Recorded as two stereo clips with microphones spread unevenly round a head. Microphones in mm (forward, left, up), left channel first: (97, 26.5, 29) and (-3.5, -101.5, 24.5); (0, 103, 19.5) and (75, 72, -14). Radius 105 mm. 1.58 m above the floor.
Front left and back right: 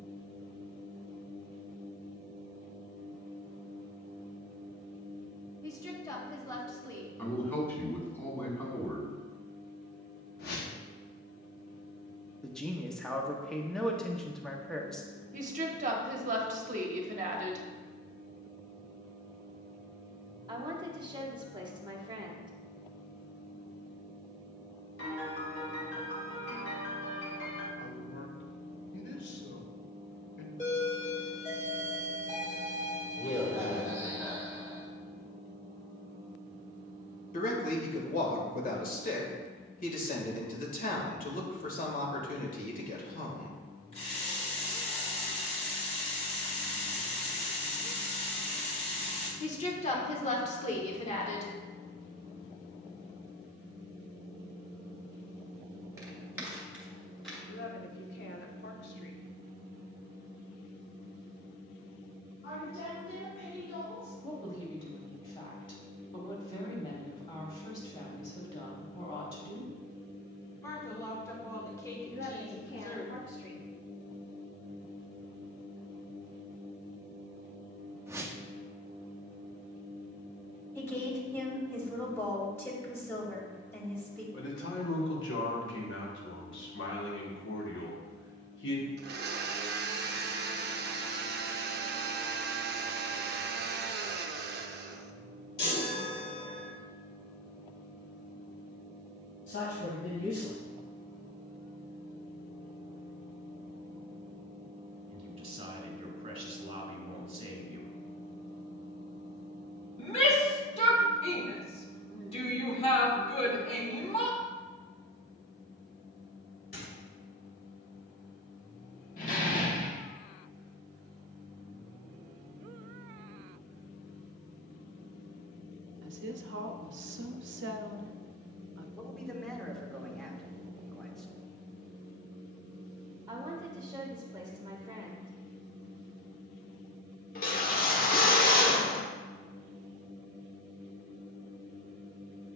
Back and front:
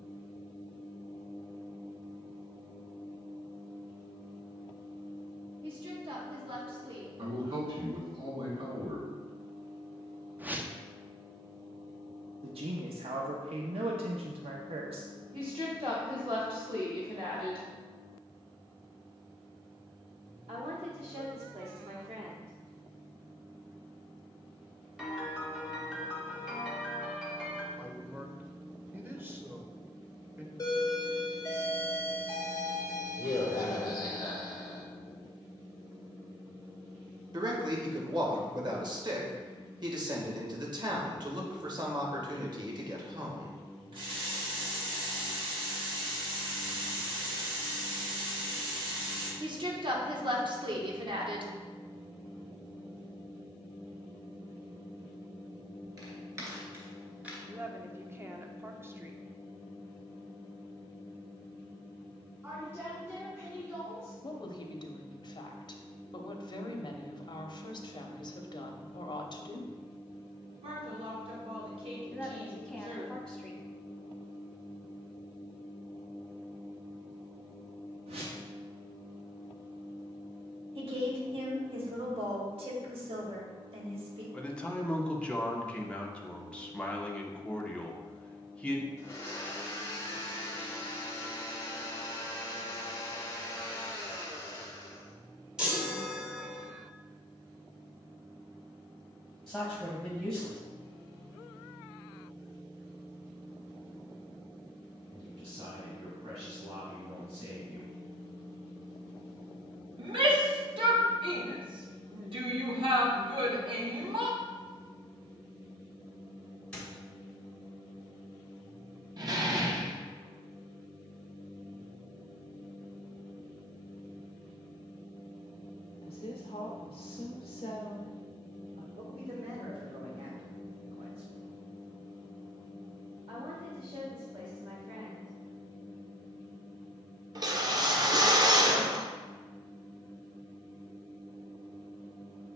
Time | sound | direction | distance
5.6 | a woman speaking | 15° right | 1.9 m
7.2 | a man speaking | 25° right | 2 m
10.4 | a whoosh | 60° left | 0.8 m
12.4 | a man speaking | 35° right | 0.6 m
15.3 | a woman speaking | 90° right | 1.1 m
20.5 | a woman speaking | 65° right | 1.1 m
25.0 | a piano | 70° left | 1.8 m
27.8 | a man speaking | 45° left | 1.3 m
30.6 | a doorbell | 105° left | 3 m
37.3 | a man speaking | 15° left | 1.6 m
43.9 | a running tap | 5° left | 2.5 m
49.4 | a woman speaking | 5° left | 1.3 m
56.0 | footsteps | 75° right | 1.7 m
57.5 | a woman speaking | 45° left | 1.0 m
62.4 | a woman speaking | 35° left | 3 m
64.2 | a woman speaking | 120° left | 1.3 m
70.6 | a woman speaking | 20° right | 1.3 m
72.1 | a woman speaking | 75° left | 2.5 m
78.1 | a whoosh | 55° right | 0.7 m
80.8 | a woman speaking | 25° right | 2 m
84.3 | a man speaking | 85° left | 1.1 m
89.0 | a blender | 120° right | 0.5 m
95.6 | a chime | 70° left | 2 m
99.5 | a man speaking | 70° left | 1.6 m
105.1 | a man speaking | 75° right | 2.0 m
110.0 | a shout | straight ahead | 1.5 m
116.7 | a squeak | 90° left | 2.5 m
119.2 | a door slam | 25° left | 1.3 m
126.0 | a woman speaking | 145° right | 0.5 m
129.0 | a man speaking | 35° right | 1.4 m
133.3 | a woman speaking | 60° right | 0.9 m
137.3 | a whoosh | 20° left | 1.0 m